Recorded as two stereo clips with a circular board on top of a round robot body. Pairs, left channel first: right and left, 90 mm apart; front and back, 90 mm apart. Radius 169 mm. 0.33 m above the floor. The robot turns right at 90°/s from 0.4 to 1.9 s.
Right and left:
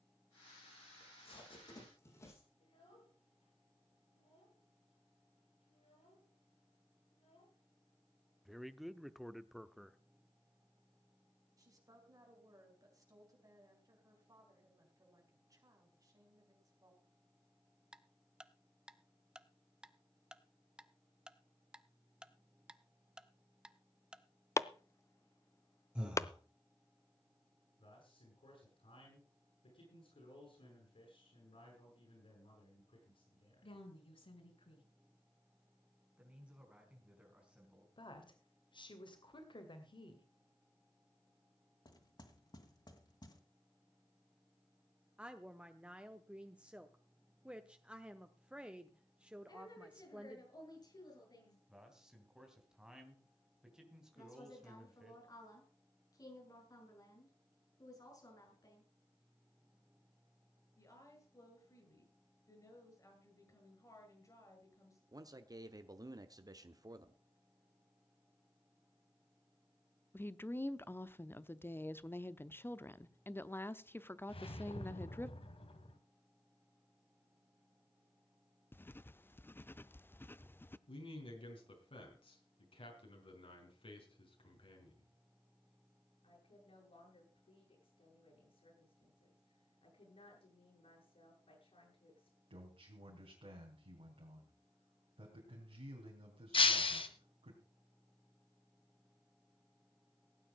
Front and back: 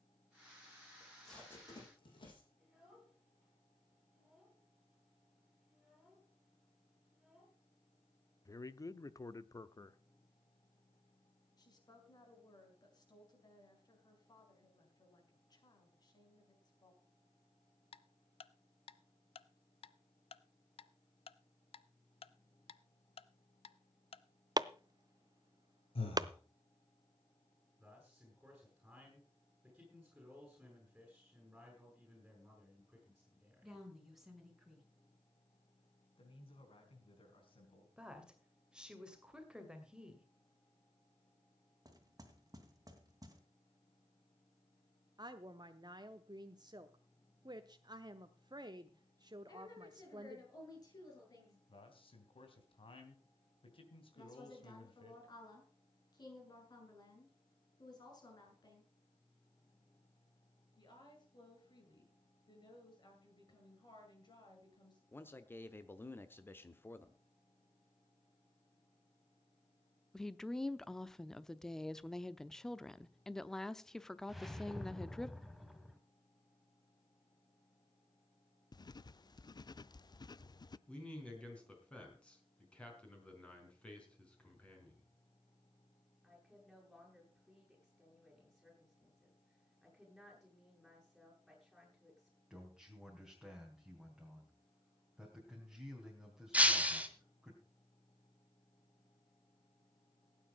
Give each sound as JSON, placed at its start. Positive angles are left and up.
{"t": 1.0, "sound": "tape being pulled", "azimuth_deg": -115, "distance_m": 7.0}
{"t": 2.6, "sound": "a child speaking", "azimuth_deg": -90, "distance_m": 10.0}
{"t": 8.4, "sound": "a man speaking", "azimuth_deg": 0, "distance_m": 1.0}
{"t": 11.6, "sound": "a woman speaking", "azimuth_deg": 40, "distance_m": 5.0}
{"t": 17.9, "sound": "ticking", "azimuth_deg": 10, "distance_m": 0.5}
{"t": 24.6, "sound": "chopping", "azimuth_deg": -140, "distance_m": 0.6}
{"t": 25.9, "sound": "breathing", "azimuth_deg": 10, "distance_m": 5.5}
{"t": 27.8, "sound": "a man speaking", "azimuth_deg": -95, "distance_m": 7.0}
{"t": 33.6, "sound": "a woman speaking", "azimuth_deg": -95, "distance_m": 5.0}
{"t": 36.2, "sound": "a man speaking", "azimuth_deg": 15, "distance_m": 6.0}
{"t": 38.0, "sound": "a woman speaking", "azimuth_deg": -100, "distance_m": 2.5}
{"t": 41.9, "sound": "knocking", "azimuth_deg": -130, "distance_m": 2.5}
{"t": 45.2, "sound": "a woman speaking", "azimuth_deg": 165, "distance_m": 1.2}
{"t": 49.5, "sound": "a woman speaking", "azimuth_deg": -50, "distance_m": 8.0}
{"t": 51.7, "sound": "a man speaking", "azimuth_deg": 5, "distance_m": 3.5}
{"t": 54.1, "sound": "a woman speaking", "azimuth_deg": -40, "distance_m": 7.0}
{"t": 60.8, "sound": "a woman speaking", "azimuth_deg": -35, "distance_m": 8.5}
{"t": 65.1, "sound": "a man speaking", "azimuth_deg": 60, "distance_m": 1.2}
{"t": 70.1, "sound": "a woman speaking", "azimuth_deg": -75, "distance_m": 1.0}
{"t": 74.3, "sound": "a whoosh", "azimuth_deg": -90, "distance_m": 1.7}
{"t": 78.7, "sound": "writing", "azimuth_deg": -30, "distance_m": 0.7}
{"t": 80.9, "sound": "a man speaking", "azimuth_deg": -80, "distance_m": 4.5}
{"t": 86.2, "sound": "a woman speaking", "azimuth_deg": -90, "distance_m": 9.5}
{"t": 92.5, "sound": "a man speaking", "azimuth_deg": 95, "distance_m": 3.5}
{"t": 96.5, "sound": "breaking glass", "azimuth_deg": -105, "distance_m": 1.6}